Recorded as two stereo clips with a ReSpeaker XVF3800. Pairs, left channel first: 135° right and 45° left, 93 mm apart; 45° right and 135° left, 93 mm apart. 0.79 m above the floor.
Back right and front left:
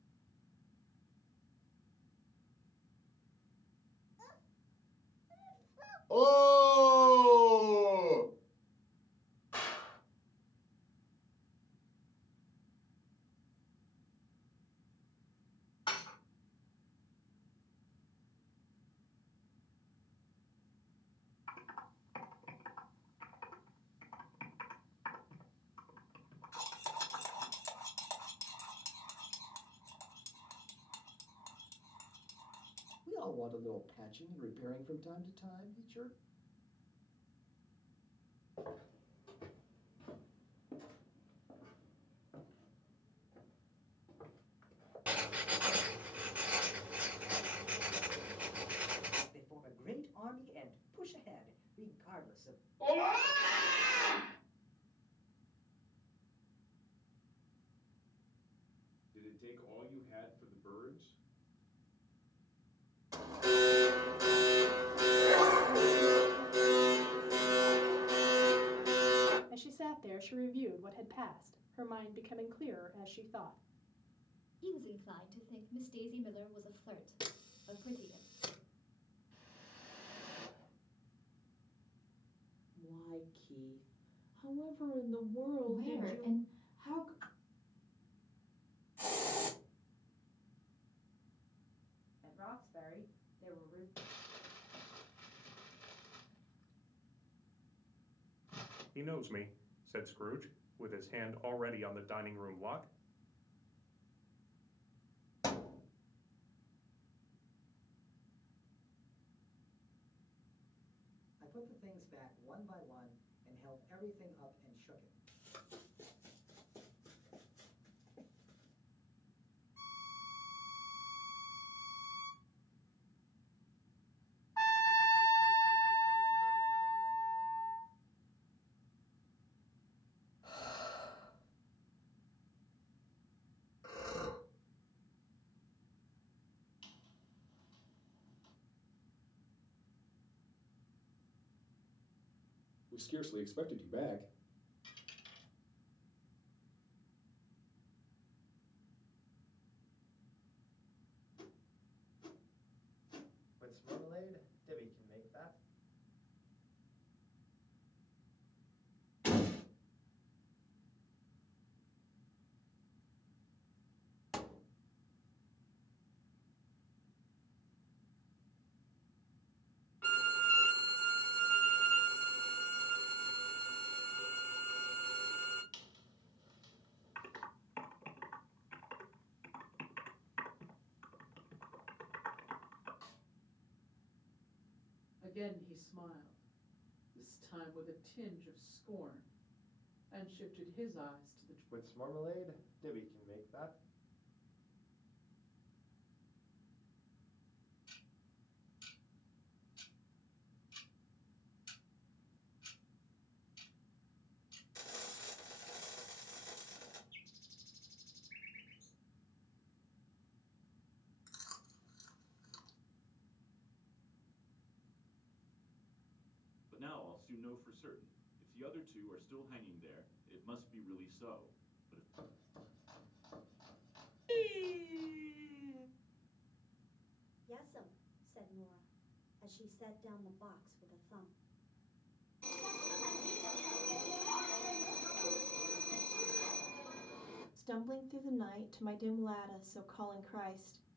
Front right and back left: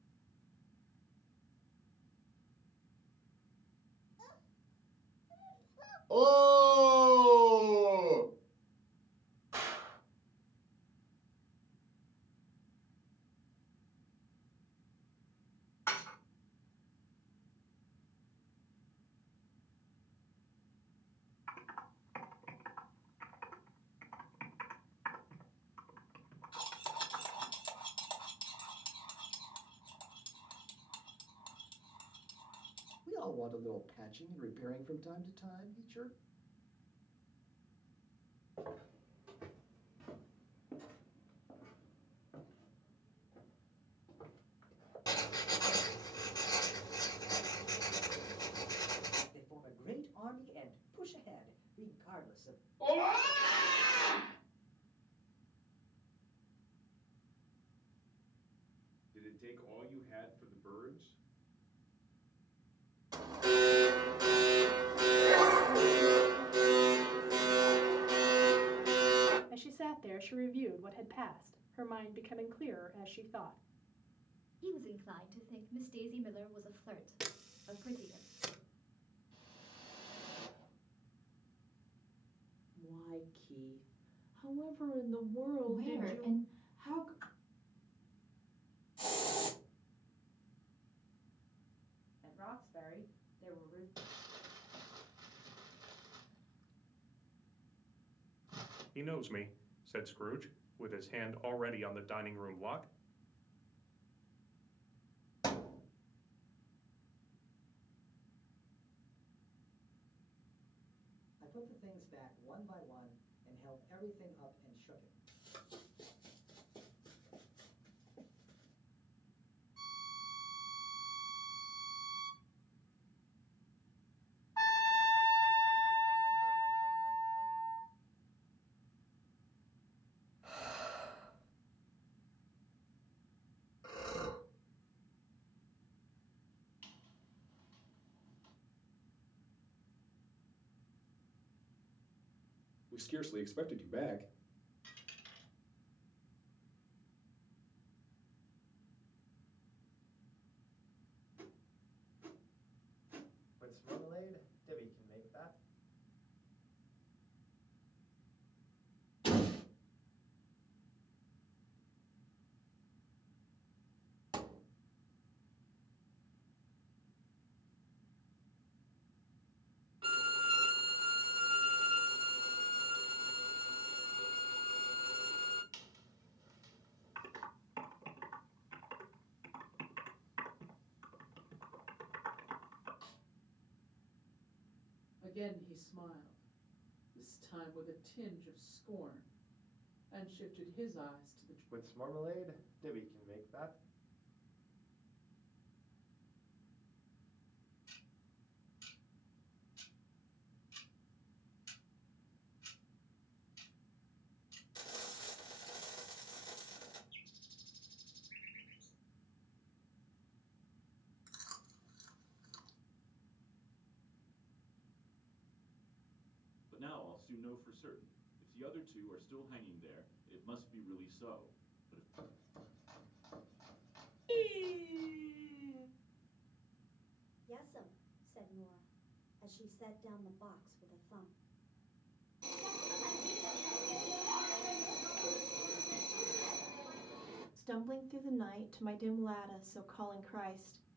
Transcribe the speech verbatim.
Oh! We all want a little patching and repairing from time to time, Beecher. They form a great army and push ahead, regardless of... Did it take all you had for the birds? As she sat there, she reviewed what had passed, her mind becoming clearer as she thought. He was inclined to think Miss Daisy Miller was a flirt, a prettiness. Why, Keith? However in the world Where did you... and how... At Roxbury, there were... He knows me, said Scrooge, with his hand already on the dining room lock. I put the things back one by one and held everything up and shook it. We scarcely expected you back. What's marmalade? Debbie can make that. Again he smiled, this time with a tinge of scorn, and shifted his eyes to the... What's marmalade? Debbie can make that. Now I'll soon know for certain. If the other two are still hanging there, it must be really so. But if... Yes'm, said Nora, as she set down the box with a thump. Stumbling through the night to my dim lattice, O calling Christ,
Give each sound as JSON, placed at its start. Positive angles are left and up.
{"t": 4.2, "sound": "a child speaking", "azimuth_deg": -75, "distance_m": 1.6}
{"t": 6.1, "sound": "a shout", "azimuth_deg": 170, "distance_m": 0.8}
{"t": 9.5, "sound": "a gunshot", "azimuth_deg": 170, "distance_m": 1.1}
{"t": 15.9, "sound": "dishes clattering", "azimuth_deg": -110, "distance_m": 0.9}
{"t": 21.5, "sound": "typing on a keyboard", "azimuth_deg": -110, "distance_m": 1.1}
{"t": 26.5, "sound": "cutlery clinking", "azimuth_deg": -75, "distance_m": 0.9}
{"t": 33.1, "sound": "a man speaking", "azimuth_deg": -120, "distance_m": 1.4}
{"t": 38.6, "sound": "footsteps", "azimuth_deg": -165, "distance_m": 1.7}
{"t": 45.1, "sound": "writing", "azimuth_deg": -25, "distance_m": 0.6}
{"t": 49.3, "sound": "a man speaking", "azimuth_deg": -55, "distance_m": 3.0}
{"t": 52.8, "sound": "a scream", "azimuth_deg": -85, "distance_m": 3.0}
{"t": 59.1, "sound": "a man speaking", "azimuth_deg": -145, "distance_m": 1.6}
{"t": 63.1, "sound": "an alarm", "azimuth_deg": 90, "distance_m": 0.6}
{"t": 69.5, "sound": "a woman speaking", "azimuth_deg": 75, "distance_m": 0.6}
{"t": 74.6, "sound": "a woman speaking", "azimuth_deg": -150, "distance_m": 1.0}
{"t": 77.2, "sound": "a camera shutter", "azimuth_deg": -140, "distance_m": 0.7}
{"t": 79.3, "sound": "a whoosh", "azimuth_deg": -60, "distance_m": 2.5}
{"t": 82.8, "sound": "a woman speaking", "azimuth_deg": -125, "distance_m": 1.6}
{"t": 85.6, "sound": "a woman speaking", "azimuth_deg": -130, "distance_m": 1.8}
{"t": 87.2, "sound": "a whoosh", "azimuth_deg": -100, "distance_m": 2.0}
{"t": 89.0, "sound": "a hiss", "azimuth_deg": -65, "distance_m": 2.0}
{"t": 92.2, "sound": "a woman speaking", "azimuth_deg": -90, "distance_m": 1.0}
{"t": 94.0, "sound": "crumpling", "azimuth_deg": 165, "distance_m": 1.0}
{"t": 99.0, "sound": "a man speaking", "azimuth_deg": 45, "distance_m": 0.7}
{"t": 105.4, "sound": "a thud", "azimuth_deg": -90, "distance_m": 1.1}
{"t": 111.4, "sound": "a man speaking", "azimuth_deg": -60, "distance_m": 2.5}
{"t": 115.3, "sound": "running footsteps", "azimuth_deg": -60, "distance_m": 1.3}
{"t": 119.8, "sound": "a violin", "azimuth_deg": 105, "distance_m": 0.8}
{"t": 124.6, "sound": "a trumpet", "azimuth_deg": -90, "distance_m": 0.9}
{"t": 130.4, "sound": "breathing", "azimuth_deg": -145, "distance_m": 0.7}
{"t": 133.8, "sound": "breathing", "azimuth_deg": -90, "distance_m": 1.5}
{"t": 136.8, "sound": "a squeak", "azimuth_deg": -110, "distance_m": 2.5}
{"t": 142.9, "sound": "a man speaking", "azimuth_deg": -135, "distance_m": 1.5}
{"t": 144.8, "sound": "a dropped coin", "azimuth_deg": -115, "distance_m": 2.0}
{"t": 151.4, "sound": "a whoosh", "azimuth_deg": -160, "distance_m": 1.1}
{"t": 153.6, "sound": "a man speaking", "azimuth_deg": -100, "distance_m": 3.0}
{"t": 159.2, "sound": "a door slam", "azimuth_deg": -65, "distance_m": 3.0}
{"t": 164.3, "sound": "a thud", "azimuth_deg": 130, "distance_m": 0.6}
{"t": 170.0, "sound": "a violin", "azimuth_deg": 155, "distance_m": 0.6}
{"t": 175.7, "sound": "a squeak", "azimuth_deg": 85, "distance_m": 0.7}
{"t": 177.2, "sound": "typing on a keyboard", "azimuth_deg": 165, "distance_m": 1.1}
{"t": 183.0, "sound": "a snare drum", "azimuth_deg": -80, "distance_m": 1.4}
{"t": 185.2, "sound": "a woman speaking", "azimuth_deg": -55, "distance_m": 1.9}
{"t": 191.7, "sound": "a man speaking", "azimuth_deg": -150, "distance_m": 0.9}
{"t": 197.9, "sound": "ticking", "azimuth_deg": -100, "distance_m": 2.5}
{"t": 204.8, "sound": "frying", "azimuth_deg": -85, "distance_m": 2.0}
{"t": 207.1, "sound": "a bird", "azimuth_deg": -75, "distance_m": 3.0}
{"t": 211.3, "sound": "chewing", "azimuth_deg": 175, "distance_m": 0.8}
{"t": 216.7, "sound": "a man speaking", "azimuth_deg": -65, "distance_m": 3.5}
{"t": 222.1, "sound": "chopping", "azimuth_deg": -100, "distance_m": 1.7}
{"t": 224.3, "sound": "singing", "azimuth_deg": -40, "distance_m": 1.2}
{"t": 227.5, "sound": "a woman speaking", "azimuth_deg": -90, "distance_m": 3.0}
{"t": 232.4, "sound": "a bell", "azimuth_deg": 155, "distance_m": 1.1}
{"t": 237.6, "sound": "a woman speaking", "azimuth_deg": -120, "distance_m": 1.2}